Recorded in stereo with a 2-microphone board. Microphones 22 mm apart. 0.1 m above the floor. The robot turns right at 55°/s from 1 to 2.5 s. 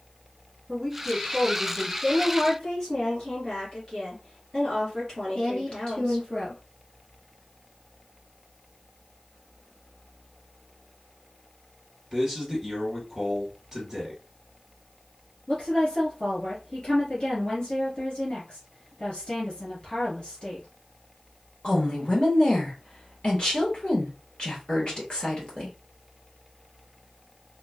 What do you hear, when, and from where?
0.7 s a woman speaking: straight ahead, 1.6 m; by 1.9 s 50° left, 1.6 m
2.0 s a woman speaking: 25° left (ahead or behind), 1.7 m; by 6.2 s 35° left (ahead or behind), 1.7 m
5.3 s a woman speaking: 40° left (ahead or behind), 1.7 m
12.1 s a man speaking: 10° right (ahead or behind), 1.8 m
15.5 s a woman speaking: 45° left (ahead or behind), 1.6 m
21.6 s a woman speaking: 45° left (ahead or behind), 1.6 m